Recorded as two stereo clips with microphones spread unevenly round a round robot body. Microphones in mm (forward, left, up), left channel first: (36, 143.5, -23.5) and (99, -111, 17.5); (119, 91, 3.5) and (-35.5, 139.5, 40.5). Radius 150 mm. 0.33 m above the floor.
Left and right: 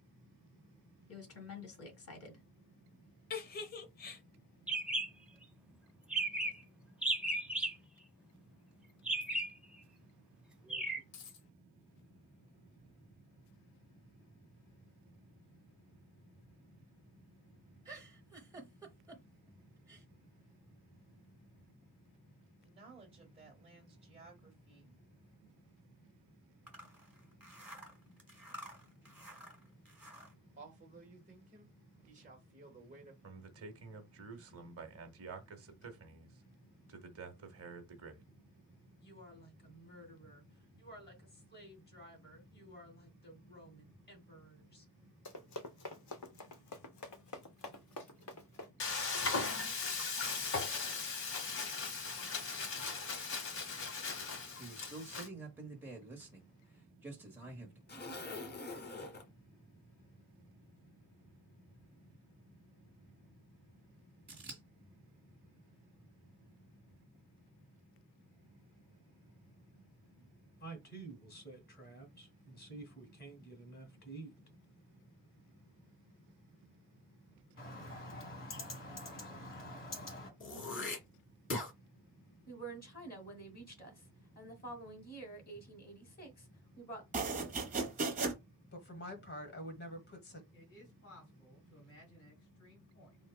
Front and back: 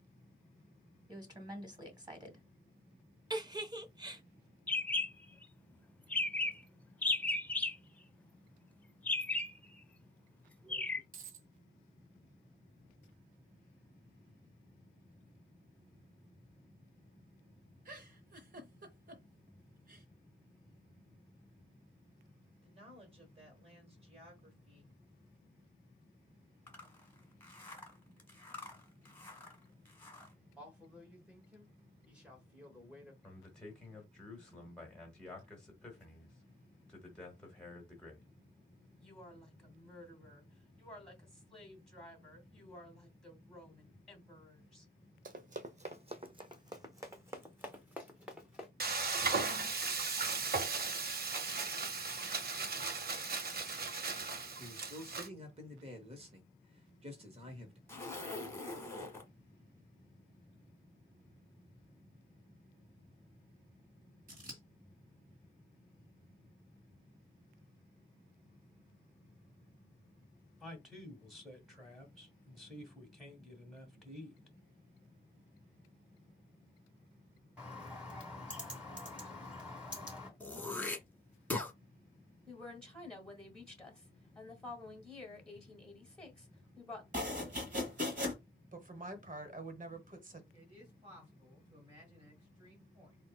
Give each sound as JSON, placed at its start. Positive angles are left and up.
{"t": 1.1, "sound": "a woman speaking", "azimuth_deg": 95, "distance_m": 2.0}
{"t": 3.3, "sound": "a giggle", "azimuth_deg": 95, "distance_m": 0.7}
{"t": 4.7, "sound": "a bird", "azimuth_deg": 25, "distance_m": 0.6}
{"t": 11.1, "sound": "a dropped coin", "azimuth_deg": 140, "distance_m": 0.9}
{"t": 17.9, "sound": "a giggle", "azimuth_deg": -160, "distance_m": 0.6}
{"t": 22.6, "sound": "a woman speaking", "azimuth_deg": -145, "distance_m": 1.7}
{"t": 26.7, "sound": "a zipper", "azimuth_deg": 20, "distance_m": 1.7}
{"t": 30.6, "sound": "a man speaking", "azimuth_deg": -95, "distance_m": 1.2}
{"t": 33.2, "sound": "a man speaking", "azimuth_deg": -90, "distance_m": 1.2}
{"t": 39.0, "sound": "a woman speaking", "azimuth_deg": 60, "distance_m": 2.5}
{"t": 45.2, "sound": "running footsteps", "azimuth_deg": 145, "distance_m": 1.0}
{"t": 48.8, "sound": "frying", "azimuth_deg": 140, "distance_m": 0.8}
{"t": 54.6, "sound": "a man speaking", "azimuth_deg": -165, "distance_m": 1.2}
{"t": 57.9, "sound": "a zipper", "azimuth_deg": 55, "distance_m": 1.4}
{"t": 64.3, "sound": "scissors", "azimuth_deg": -150, "distance_m": 1.8}
{"t": 70.6, "sound": "a man speaking", "azimuth_deg": 65, "distance_m": 2.0}
{"t": 77.6, "sound": "a bird", "azimuth_deg": 75, "distance_m": 3.0}
{"t": 80.4, "sound": "throat clearing", "azimuth_deg": 65, "distance_m": 1.2}
{"t": 82.5, "sound": "a woman speaking", "azimuth_deg": 60, "distance_m": 1.9}
{"t": 87.1, "sound": "chopping", "azimuth_deg": -145, "distance_m": 0.7}
{"t": 88.7, "sound": "a woman speaking", "azimuth_deg": 135, "distance_m": 1.3}
{"t": 90.5, "sound": "a man speaking", "azimuth_deg": 100, "distance_m": 2.0}